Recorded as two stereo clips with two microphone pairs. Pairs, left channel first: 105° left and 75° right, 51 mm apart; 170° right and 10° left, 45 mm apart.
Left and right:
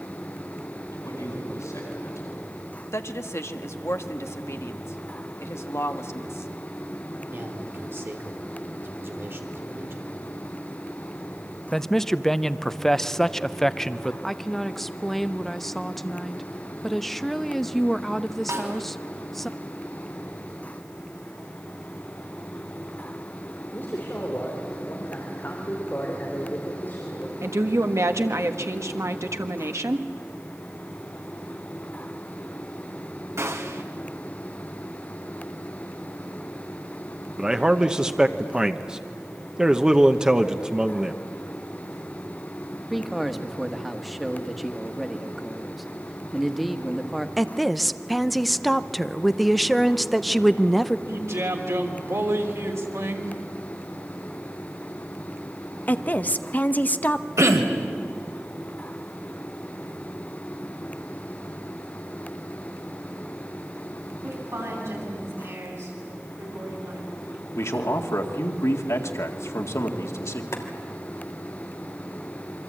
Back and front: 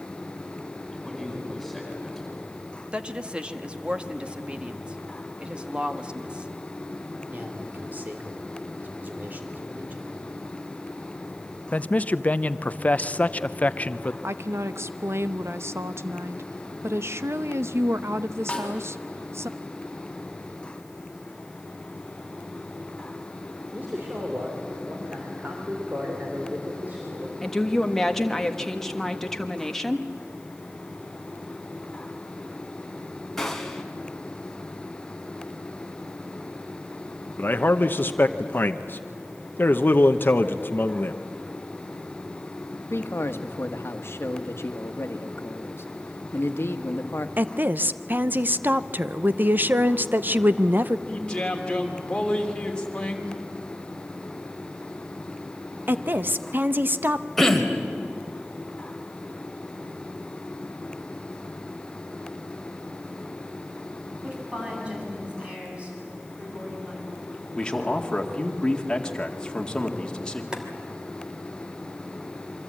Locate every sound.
0.9 s a man speaking: 100° left, 10 m
2.9 s a woman speaking: 80° left, 1.3 m
7.3 s a man speaking: 35° right, 3 m
11.7 s a man speaking: 175° right, 0.7 m
14.2 s a woman speaking: 15° left, 0.8 m
18.5 s a snare drum: 95° right, 4.5 m
23.7 s a man speaking: 55° left, 3.5 m
27.4 s a woman speaking: 90° right, 1.4 m
33.4 s a gunshot: 85° right, 1.8 m
37.4 s a man speaking: 145° right, 0.9 m
42.9 s a man speaking: 165° right, 1.5 m
47.4 s a woman speaking: 10° left, 0.7 m
51.1 s a man speaking: 95° right, 3 m
55.9 s a woman speaking: 50° left, 0.9 m
57.4 s throat clearing: 85° right, 2 m
64.2 s a woman speaking: 50° right, 8.5 m
67.5 s a man speaking: 120° left, 2 m
70.5 s boiling: 85° left, 2.5 m